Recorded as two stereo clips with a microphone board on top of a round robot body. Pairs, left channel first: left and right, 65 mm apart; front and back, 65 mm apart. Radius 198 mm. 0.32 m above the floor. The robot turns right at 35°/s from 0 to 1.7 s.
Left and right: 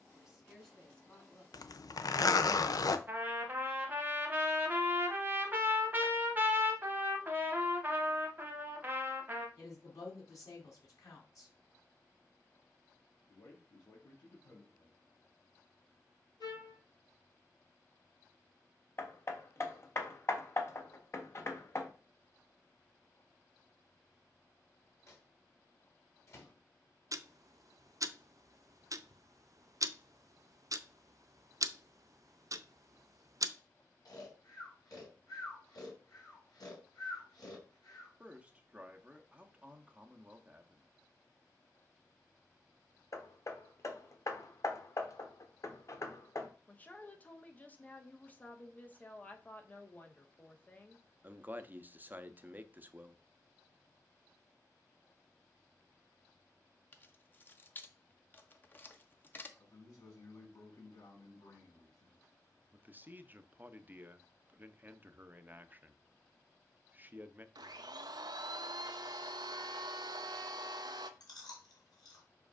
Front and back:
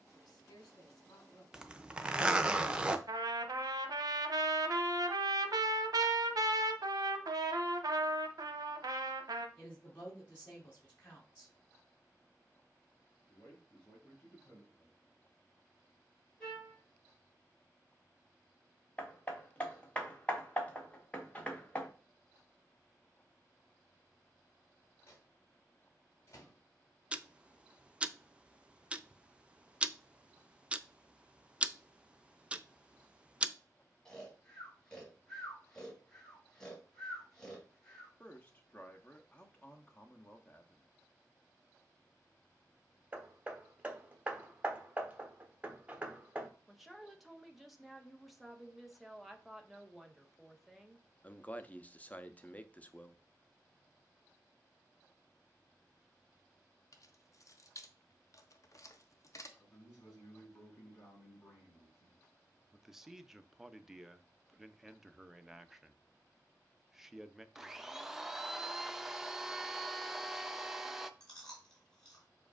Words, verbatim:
It is the blow that disables which counts. Weight is likely to depend upon First driver out on Commonwealth Avenue. When Charlotte told me just now you were sobbing, Miss Hill, I thought no wonder, poor thing. I'm glad he has decided to make this will. Evans has nearly broken down in brain movement. With the siege of Potidaea put an end to her inaction, she had met...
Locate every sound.
0.1 s a woman speaking: 10° right, 3.5 m; by 1.4 s 35° left, 3.5 m
1.5 s a zipper: 100° left, 0.6 m; by 3.0 s 105° left, 0.6 m
3.1 s a trumpet: 155° right, 0.8 m
9.6 s a woman speaking: 60° left, 3.5 m
13.3 s a man speaking: 75° left, 4 m
16.4 s a trumpet: 75° left, 2 m
19.0 s hammering: 60° left, 1.6 m
25.1 s a microwave: 50° left, 2.5 m
27.1 s ticking: 110° right, 0.7 m
34.0 s snoring: 75° left, 4 m
38.2 s a man speaking: 35° right, 1.1 m
43.1 s hammering: 110° left, 1.4 m
46.7 s a woman speaking: 90° left, 1.4 m
51.2 s a man speaking: 50° right, 0.9 m
56.9 s keys jangling: 30° left, 1.0 m
59.6 s a man speaking: 50° left, 4 m
62.7 s a man speaking: 100° right, 0.9 m
67.5 s a blender: 95° right, 0.5 m
71.2 s chewing: 75° left, 3 m